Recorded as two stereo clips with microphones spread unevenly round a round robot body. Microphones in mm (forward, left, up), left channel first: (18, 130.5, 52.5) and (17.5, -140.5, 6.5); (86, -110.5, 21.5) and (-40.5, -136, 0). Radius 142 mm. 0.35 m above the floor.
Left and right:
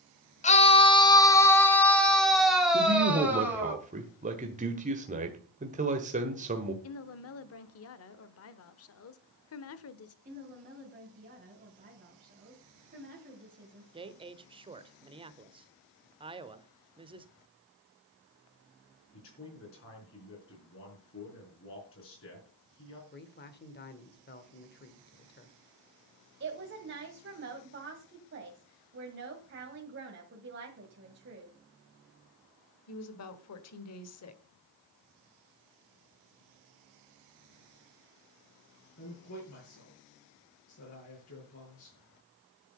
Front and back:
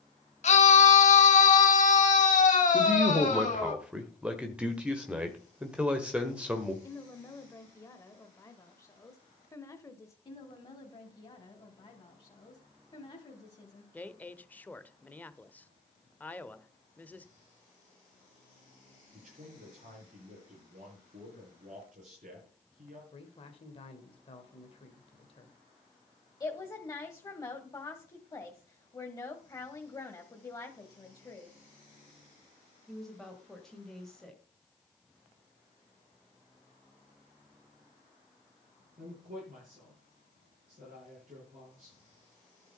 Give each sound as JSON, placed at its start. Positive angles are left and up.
{"t": 0.4, "sound": "a scream", "azimuth_deg": 25, "distance_m": 1.6}
{"t": 2.7, "sound": "a man speaking", "azimuth_deg": -105, "distance_m": 1.4}
{"t": 6.8, "sound": "a woman speaking", "azimuth_deg": 85, "distance_m": 1.0}
{"t": 10.2, "sound": "a woman speaking", "azimuth_deg": -40, "distance_m": 3.0}
{"t": 13.9, "sound": "a woman speaking", "azimuth_deg": -75, "distance_m": 1.1}
{"t": 19.1, "sound": "a man speaking", "azimuth_deg": 140, "distance_m": 5.0}
{"t": 23.1, "sound": "a man speaking", "azimuth_deg": 45, "distance_m": 1.8}
{"t": 26.4, "sound": "a woman speaking", "azimuth_deg": -55, "distance_m": 1.9}
{"t": 32.9, "sound": "a woman speaking", "azimuth_deg": 105, "distance_m": 1.6}
{"t": 39.0, "sound": "a man speaking", "azimuth_deg": 130, "distance_m": 6.5}